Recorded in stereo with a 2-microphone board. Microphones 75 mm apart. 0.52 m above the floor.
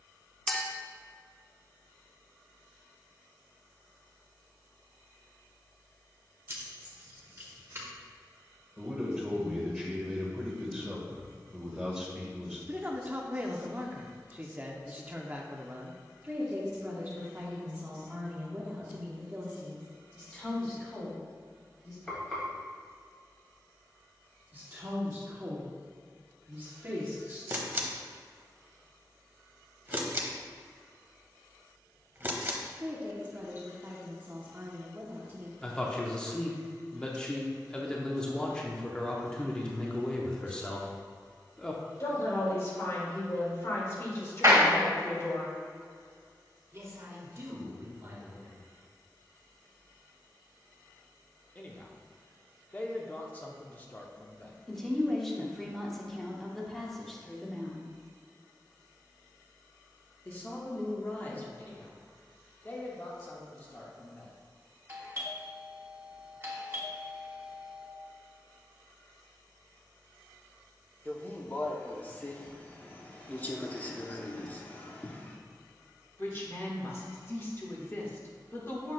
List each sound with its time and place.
0.5 s a clink: 15° left (ahead or behind), 0.6 m
6.5 s keys jangling: 35° right (ahead or behind), 1.0 m
8.8 s a man speaking: 10° right (ahead or behind), 1.5 m
12.7 s a man speaking: 20° right (ahead or behind), 0.7 m
16.2 s a woman speaking: 20° right (ahead or behind), 1.0 m
20.2 s a woman speaking: 15° left (ahead or behind), 1.8 m
22.1 s frying: 10° left (ahead or behind), 2 m
24.5 s a woman speaking: 30° right (ahead or behind), 1.4 m
27.5 s a camera shutter: 30° right (ahead or behind), 0.8 m
32.8 s a woman speaking: 25° right (ahead or behind), 0.8 m
35.6 s a man speaking: 10° left (ahead or behind), 0.7 m
42.0 s a woman speaking: 40° left (ahead or behind), 1.7 m
44.4 s a clap: 50° right (ahead or behind), 1.6 m
46.7 s a man speaking: 40° right (ahead or behind), 1.4 m
51.5 s a man speaking: 25° left (ahead or behind), 0.7 m
54.7 s a woman speaking: 5° left (ahead or behind), 0.9 m
60.2 s a woman speaking: 25° left (ahead or behind), 1.0 m
61.6 s a man speaking: 30° left (ahead or behind), 1.3 m
64.9 s a doorbell: 35° right (ahead or behind), 1.3 m
71.0 s a man speaking: 25° left (ahead or behind), 0.6 m
76.2 s a woman speaking: 35° left (ahead or behind), 1.2 m